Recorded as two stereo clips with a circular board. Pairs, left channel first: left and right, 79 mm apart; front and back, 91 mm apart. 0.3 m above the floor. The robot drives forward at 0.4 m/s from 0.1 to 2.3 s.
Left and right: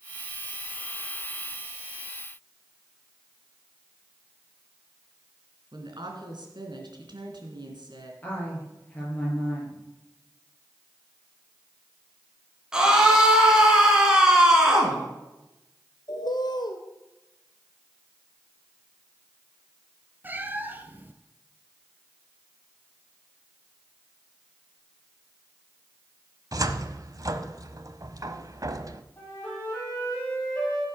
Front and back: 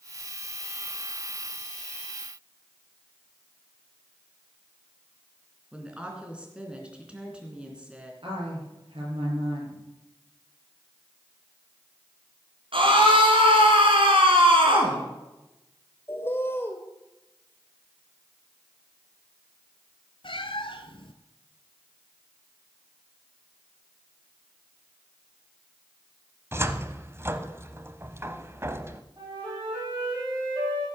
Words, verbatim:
When the oculist finished, he turned to me and said, "I have my mind."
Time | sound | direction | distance
5.7 | a woman speaking | 100° right | 2.5 m
8.2 | a woman speaking | 165° left | 6 m
12.7 | a scream | 170° right | 3.5 m
16.1 | a bird | 65° left | 2 m
20.2 | a cat meowing | 25° right | 0.9 m
26.5 | a cupboard door | 120° right | 0.7 m
29.2 | a flute | 155° left | 8.5 m